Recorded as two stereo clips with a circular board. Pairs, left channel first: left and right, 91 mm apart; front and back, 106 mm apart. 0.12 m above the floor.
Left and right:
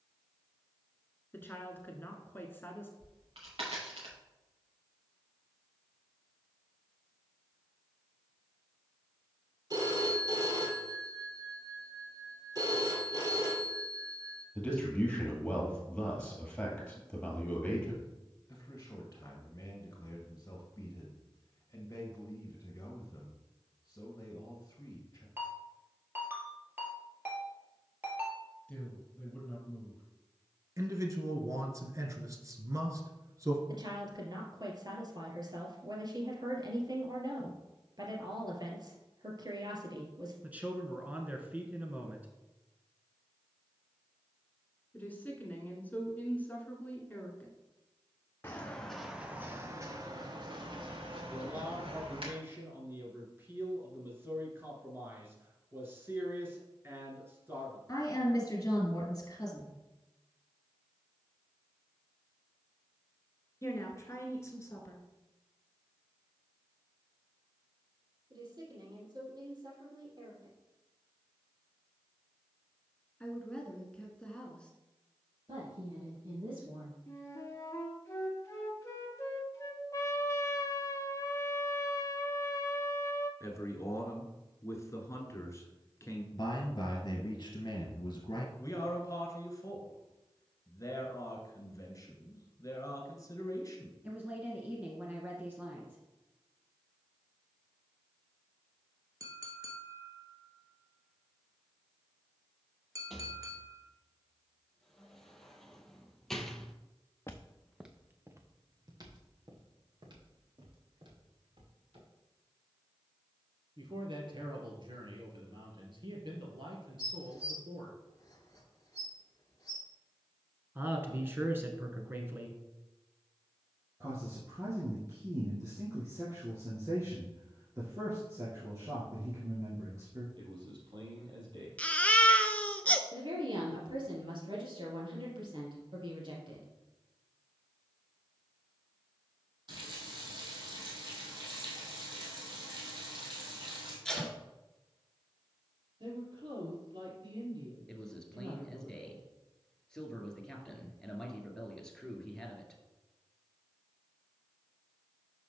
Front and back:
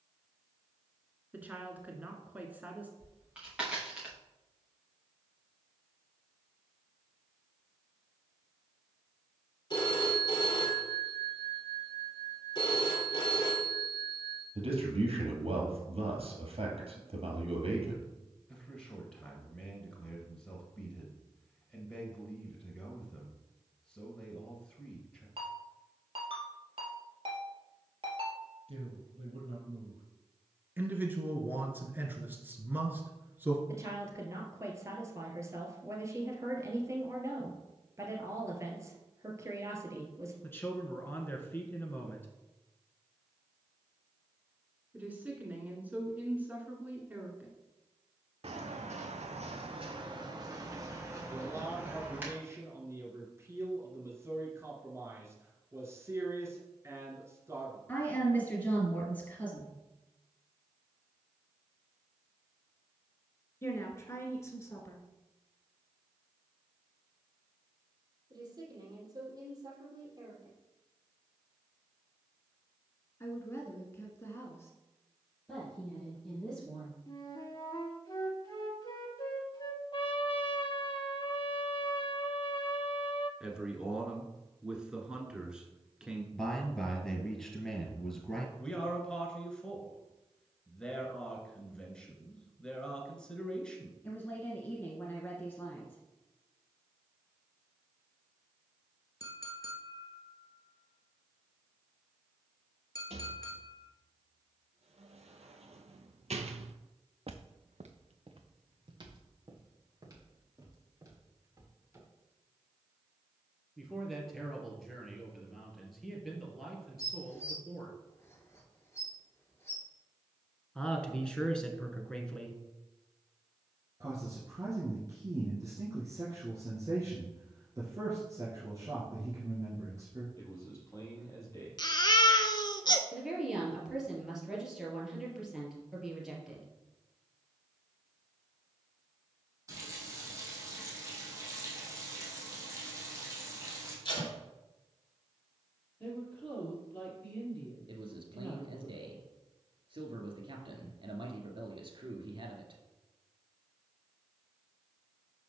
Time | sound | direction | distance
1.3 | a woman speaking | 125° left | 1.2 m
3.0 | a crack | 100° right | 3 m
9.7 | a phone ringing | 45° right | 2 m
14.6 | a man speaking | 165° left | 2.5 m
18.5 | a man speaking | 65° left | 1.7 m
25.4 | a ringtone | 150° right | 2.0 m
28.7 | a man speaking | 165° left | 3 m
30.8 | a man speaking | 115° right | 1.4 m
33.7 | a woman speaking | 120° right | 1.9 m
40.4 | a man speaking | 40° right | 1.2 m
44.9 | a woman speaking | 130° left | 1.5 m
48.4 | footsteps | 155° left | 1.3 m
51.3 | a man speaking | 135° right | 2 m
57.9 | a woman speaking | 55° left | 2.0 m
63.6 | a woman speaking | 50° left | 1.5 m
68.3 | a woman speaking | 125° right | 3 m
73.2 | a woman speaking | 25° left | 1.7 m
75.5 | a woman speaking | 85° right | 2.5 m
77.1 | a flute | 40° left | 1.3 m
79.9 | a trumpet | 35° left | 0.5 m
83.4 | a man speaking | 105° left | 1.2 m
86.3 | a man speaking | 80° left | 1.5 m
88.6 | a man speaking | 75° left | 1.5 m
94.0 | a woman speaking | 50° right | 1.5 m
99.2 | a clink | 50° right | 1.5 m
103.1 | a rattle | 175° left | 0.7 m
107.3 | footsteps | 150° left | 0.8 m
113.8 | a man speaking | 90° right | 2 m
117.0 | dishes clattering | 60° left | 1.2 m
120.8 | a man speaking | 70° right | 1.1 m
124.0 | a man speaking | 135° right | 1.7 m
130.4 | a man speaking | 60° right | 4 m
131.8 | a baby crying | 20° left | 0.6 m
133.1 | a woman speaking | 95° right | 2.5 m
139.7 | a running tap | 120° right | 2.5 m
144.1 | tape being pulled | 10° left | 1.5 m
146.0 | a woman speaking | 70° right | 3.5 m
147.9 | a man speaking | 170° left | 1.6 m